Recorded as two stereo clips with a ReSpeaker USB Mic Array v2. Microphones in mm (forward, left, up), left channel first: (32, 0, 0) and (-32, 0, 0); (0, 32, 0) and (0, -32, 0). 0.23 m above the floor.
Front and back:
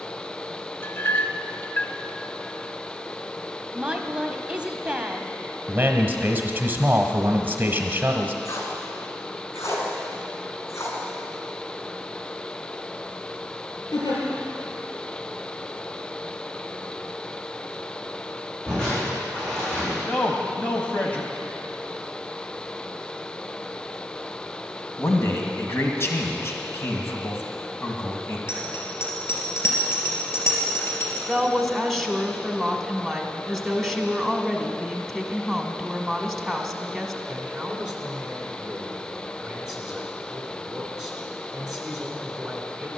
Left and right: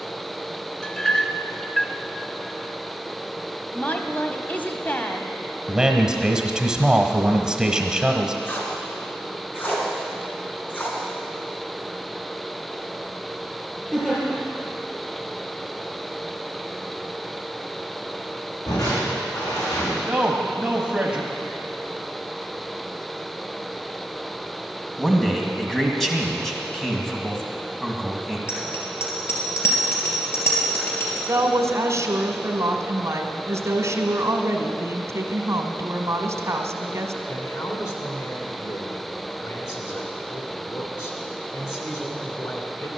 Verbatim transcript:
My blood isn't bad. The landing space was too small for one of the station's shuttles. No, no, Frederick. One day, a great change came for both Uncle and Aunt. Belle was as sure of her lot in life as though she were already being taken home to her modest house in Guestwood. And now this one man here, I answer that with books and sees only black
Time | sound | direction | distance
0.8 | a clink | 15° left | 0.7 m
3.7 | a woman speaking | 125° left | 1.1 m
5.7 | a man speaking | 160° right | 1.1 m
8.4 | tape being pulled | 30° left | 3 m
13.9 | a giggle | 5° left | 5 m
18.7 | crushing | 75° left | 6 m
20.0 | a man speaking | 25° right | 1.6 m
25.0 | a man speaking | 5° left | 2 m
28.5 | a bicycle bell | 45° left | 3.5 m
31.3 | a woman speaking | 85° right | 1.5 m
37.3 | a man speaking | 100° left | 2.5 m